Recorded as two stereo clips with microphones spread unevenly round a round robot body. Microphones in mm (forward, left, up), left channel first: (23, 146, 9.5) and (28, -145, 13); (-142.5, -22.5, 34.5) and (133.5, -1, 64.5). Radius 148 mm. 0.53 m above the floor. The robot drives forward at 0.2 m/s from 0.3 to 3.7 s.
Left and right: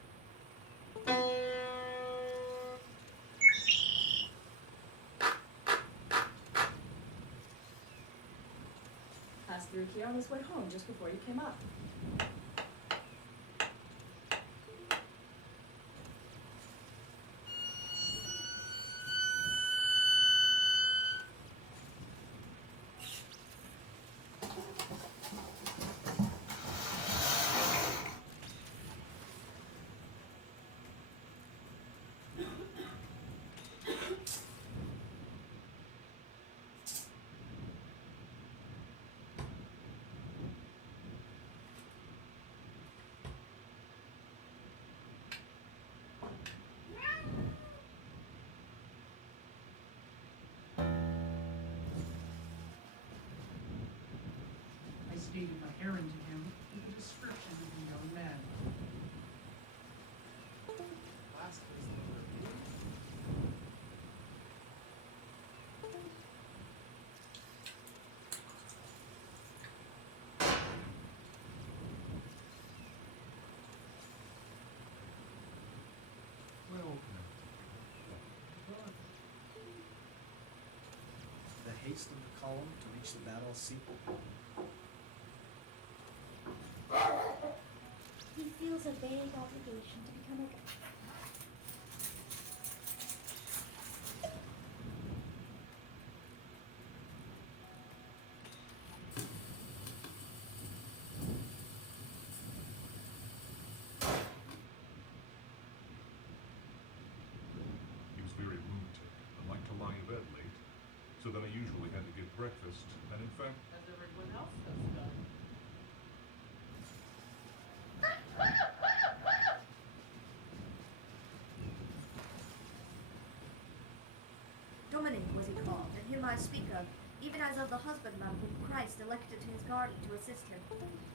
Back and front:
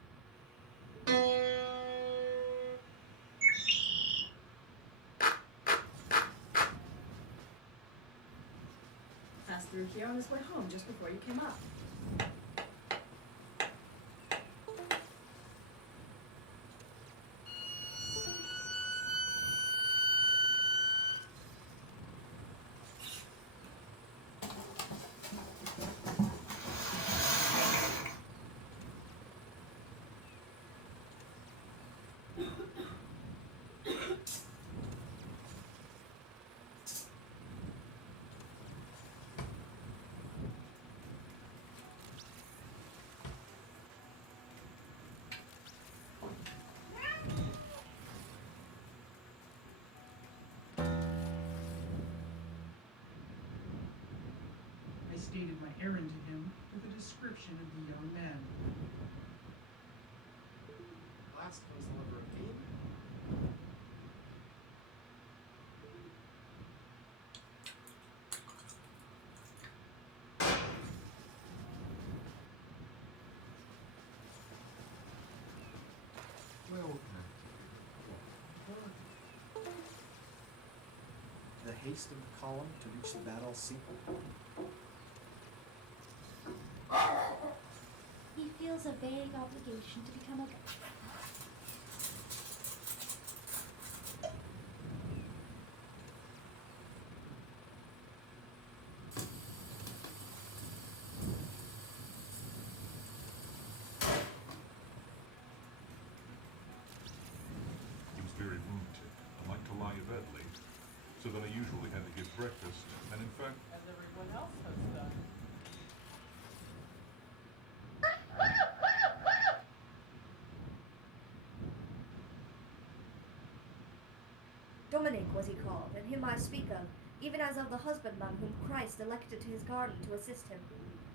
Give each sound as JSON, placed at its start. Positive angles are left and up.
{"t": 1.1, "sound": "a piano", "azimuth_deg": 10, "distance_m": 0.9}
{"t": 3.4, "sound": "a bird", "azimuth_deg": -75, "distance_m": 1.0}
{"t": 5.2, "sound": "a clap", "azimuth_deg": -155, "distance_m": 0.6}
{"t": 9.5, "sound": "a woman speaking", "azimuth_deg": 170, "distance_m": 1.3}
{"t": 12.2, "sound": "hammering", "azimuth_deg": -70, "distance_m": 1.3}
{"t": 17.5, "sound": "a violin", "azimuth_deg": -130, "distance_m": 2.0}
{"t": 23.0, "sound": "a squeak", "azimuth_deg": -75, "distance_m": 1.0}
{"t": 24.4, "sound": "running footsteps", "azimuth_deg": -160, "distance_m": 0.8}
{"t": 26.5, "sound": "a whoosh", "azimuth_deg": 120, "distance_m": 1.4}
{"t": 32.3, "sound": "a cough", "azimuth_deg": -95, "distance_m": 2.0}
{"t": 34.3, "sound": "crumpling", "azimuth_deg": -100, "distance_m": 3.0}
{"t": 39.4, "sound": "a drawer", "azimuth_deg": -155, "distance_m": 0.8}
{"t": 45.3, "sound": "tapping", "azimuth_deg": -100, "distance_m": 2.5}
{"t": 46.9, "sound": "a cat meowing", "azimuth_deg": 165, "distance_m": 1.3}
{"t": 50.8, "sound": "a guitar", "azimuth_deg": -80, "distance_m": 2.5}
{"t": 55.1, "sound": "a woman speaking", "azimuth_deg": -145, "distance_m": 1.8}
{"t": 61.3, "sound": "a man speaking", "azimuth_deg": -125, "distance_m": 1.8}
{"t": 67.3, "sound": "chewing", "azimuth_deg": -90, "distance_m": 1.4}
{"t": 70.4, "sound": "a gunshot", "azimuth_deg": -130, "distance_m": 1.2}
{"t": 76.7, "sound": "a man speaking", "azimuth_deg": -105, "distance_m": 2.5}
{"t": 81.6, "sound": "a man speaking", "azimuth_deg": -80, "distance_m": 0.8}
{"t": 83.9, "sound": "knocking", "azimuth_deg": -120, "distance_m": 1.8}
{"t": 86.9, "sound": "a dog barking", "azimuth_deg": 155, "distance_m": 1.4}
{"t": 88.4, "sound": "a woman speaking", "azimuth_deg": -95, "distance_m": 0.9}
{"t": 90.7, "sound": "a zipper", "azimuth_deg": -80, "distance_m": 2.5}
{"t": 94.2, "sound": "a cowbell", "azimuth_deg": -70, "distance_m": 0.7}
{"t": 99.1, "sound": "a running tap", "azimuth_deg": 115, "distance_m": 0.8}
{"t": 104.0, "sound": "a gunshot", "azimuth_deg": -160, "distance_m": 0.8}
{"t": 108.2, "sound": "a man speaking", "azimuth_deg": 95, "distance_m": 0.7}
{"t": 113.7, "sound": "a woman speaking", "azimuth_deg": 110, "distance_m": 1.0}
{"t": 118.0, "sound": "a scream", "azimuth_deg": 140, "distance_m": 1.5}
{"t": 124.9, "sound": "a woman speaking", "azimuth_deg": -55, "distance_m": 1.1}